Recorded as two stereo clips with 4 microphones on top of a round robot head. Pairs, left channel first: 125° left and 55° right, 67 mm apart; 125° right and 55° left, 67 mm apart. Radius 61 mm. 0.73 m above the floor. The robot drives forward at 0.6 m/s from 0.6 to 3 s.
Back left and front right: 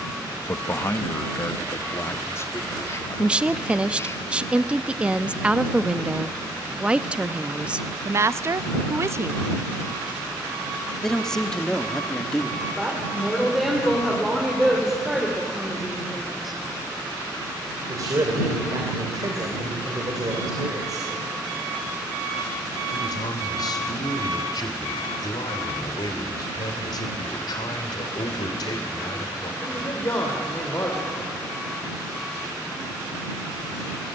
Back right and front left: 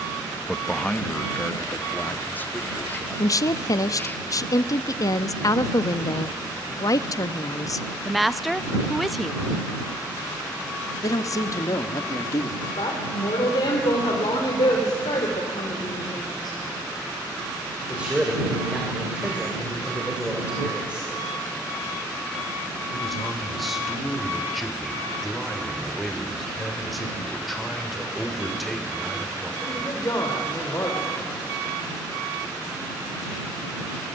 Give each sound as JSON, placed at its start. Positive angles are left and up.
{"t": 0.5, "sound": "a man speaking", "azimuth_deg": 155, "distance_m": 0.6}
{"t": 3.2, "sound": "a woman speaking", "azimuth_deg": -125, "distance_m": 0.8}
{"t": 8.1, "sound": "a woman speaking", "azimuth_deg": -35, "distance_m": 0.8}
{"t": 11.0, "sound": "a man speaking", "azimuth_deg": -155, "distance_m": 1.3}
{"t": 12.8, "sound": "a woman speaking", "azimuth_deg": -145, "distance_m": 3.0}
{"t": 17.9, "sound": "a man speaking", "azimuth_deg": -20, "distance_m": 3.0}
{"t": 22.9, "sound": "a man speaking", "azimuth_deg": 145, "distance_m": 2.5}
{"t": 29.6, "sound": "a man speaking", "azimuth_deg": 180, "distance_m": 3.0}